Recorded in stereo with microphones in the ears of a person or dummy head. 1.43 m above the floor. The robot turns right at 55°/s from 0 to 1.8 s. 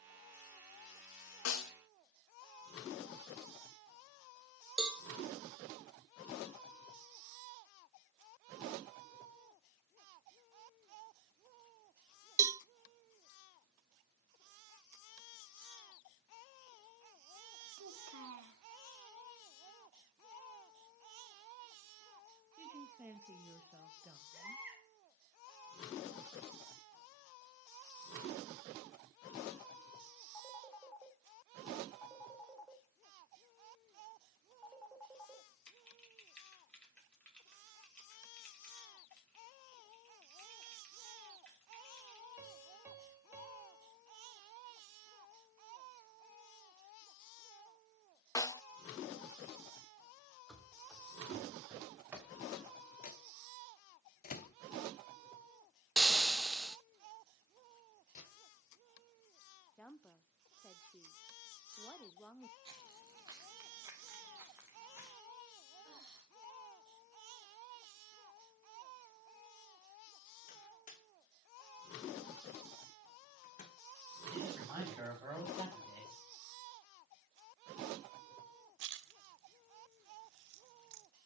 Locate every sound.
1.4 s a snare drum: 80° left, 1.9 m; by 1.7 s 65° left (ahead or behind), 1.9 m
4.8 s a cowbell: 5° right (ahead or behind), 1.7 m
12.4 s a cowbell: 15° right (ahead or behind), 0.8 m
17.8 s a child speaking: 80° right, 2.5 m
22.6 s a woman speaking: 10° right (ahead or behind), 1.5 m
24.3 s a baby crying: 15° right (ahead or behind), 9 m
30.3 s a phone ringing: centre (ahead or behind), 3.5 m
35.7 s typing on a keyboard: 5° left (ahead or behind), 6.5 m
42.4 s a piano: 10° right (ahead or behind), 2.5 m
48.4 s a snare drum: 15° left (ahead or behind), 0.5 m
50.5 s running footsteps: 5° left (ahead or behind), 3 m; by 52.9 s 15° right (ahead or behind), 4.5 m
53.0 s a microwave: 45° left (ahead or behind), 1.1 m
56.0 s frying: centre (ahead or behind), 0.6 m
58.1 s a gunshot: 45° left (ahead or behind), 5.5 m
59.8 s a woman speaking: 5° left (ahead or behind), 0.6 m
62.6 s footsteps: 25° right (ahead or behind), 2.5 m; by 65.2 s 10° right (ahead or behind), 3.5 m
65.8 s breathing: 15° right (ahead or behind), 8.5 m
70.5 s a microwave: 45° left (ahead or behind), 2.5 m
74.3 s a man speaking: 20° right (ahead or behind), 7.5 m
78.8 s a splash: 65° right (ahead or behind), 0.8 m